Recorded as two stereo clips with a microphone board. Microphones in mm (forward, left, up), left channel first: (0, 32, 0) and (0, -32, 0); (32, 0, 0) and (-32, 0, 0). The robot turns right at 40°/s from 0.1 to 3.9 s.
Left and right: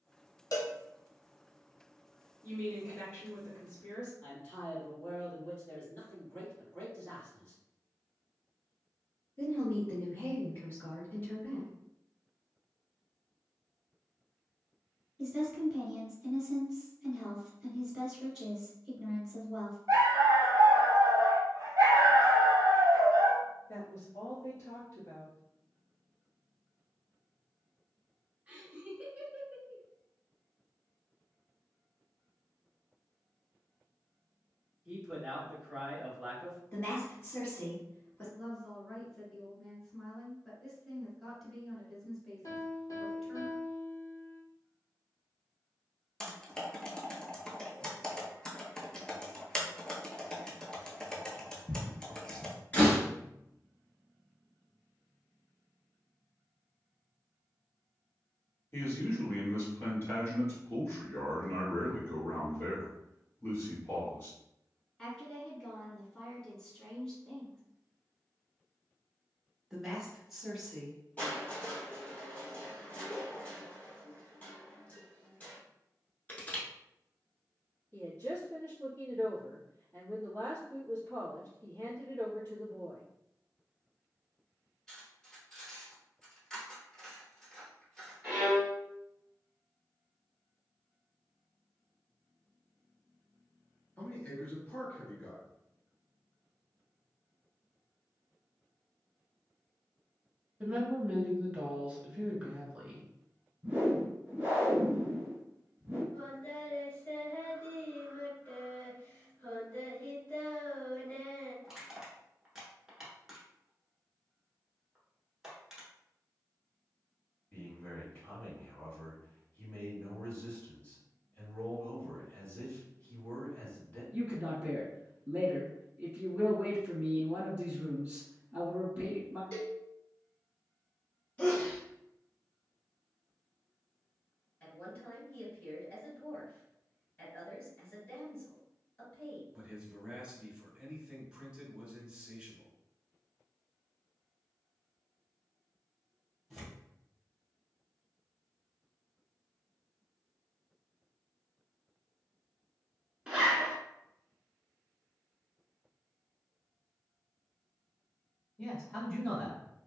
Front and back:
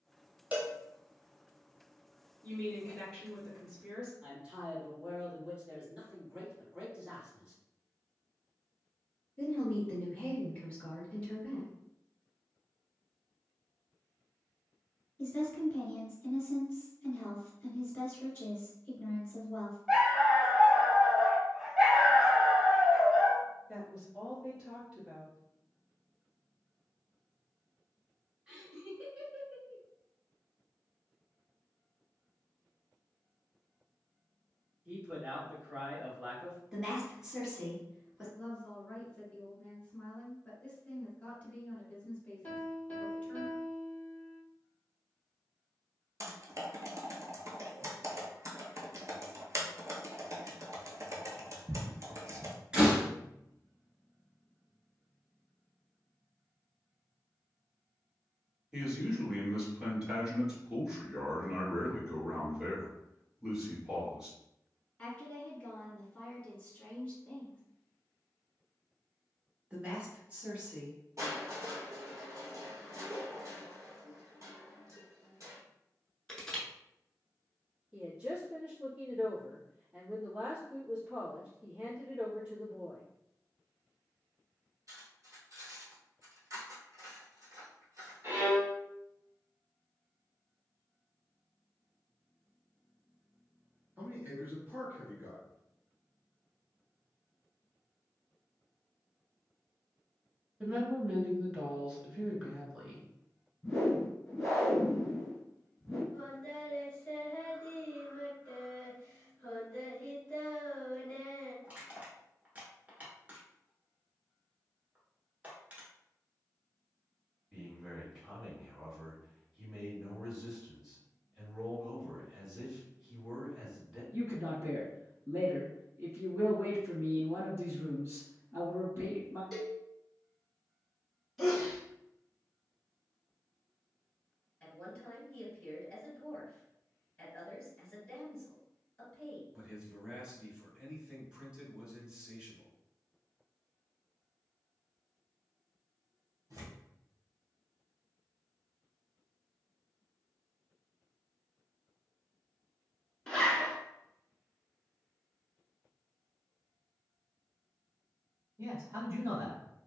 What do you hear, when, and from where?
0.5 s a cowbell: 115° left, 0.6 m; by 0.7 s 120° left, 0.6 m
2.4 s a woman speaking: 50° left, 2.0 m; by 4.1 s 110° left, 2.0 m
4.2 s a man speaking: 120° left, 1.8 m
9.4 s a woman speaking: 50° left, 2.0 m
15.2 s a woman speaking: 20° right, 1.2 m
19.9 s a dog barking: 100° right, 0.7 m
23.7 s a woman speaking: 110° left, 1.6 m
28.5 s laughter: 120° right, 1.1 m
34.9 s a man speaking: 160° right, 1.1 m
36.7 s a woman speaking: 105° left, 1.5 m
38.4 s a woman speaking: 5° left, 1.2 m
42.4 s a piano: 65° left, 1.0 m
46.2 s typing on a keyboard: 165° left, 0.5 m
52.7 s a door slam: 120° left, 1.1 m
58.7 s a man speaking: 105° left, 1.5 m
65.0 s a woman speaking: 25° left, 1.7 m
69.7 s a woman speaking: 170° right, 1.1 m
71.2 s crushing: 150° left, 1.2 m
76.3 s crushing: 70° left, 0.8 m
77.9 s a woman speaking: 130° left, 1.6 m
84.9 s cutlery clinking: 170° left, 1.2 m
88.2 s a violin: 165° left, 1.8 m
94.0 s a man speaking: 145° left, 1.4 m
100.6 s a woman speaking: 130° right, 1.1 m
103.6 s a whoosh: 80° right, 1.5 m
106.1 s singing: 60° left, 1.9 m
111.6 s crushing: 160° right, 1.1 m
117.5 s a man speaking: 100° left, 1.9 m
124.1 s a man speaking: 150° right, 1.4 m
129.5 s a cowbell: 80° left, 1.8 m
131.4 s a sneeze: 95° left, 1.4 m
134.6 s a woman speaking: 60° left, 1.9 m
139.5 s a man speaking: 135° right, 1.1 m
146.5 s tearing paper: straight behind, 1.4 m
153.3 s a zipper: 50° right, 0.8 m
158.6 s a man speaking: 165° left, 1.5 m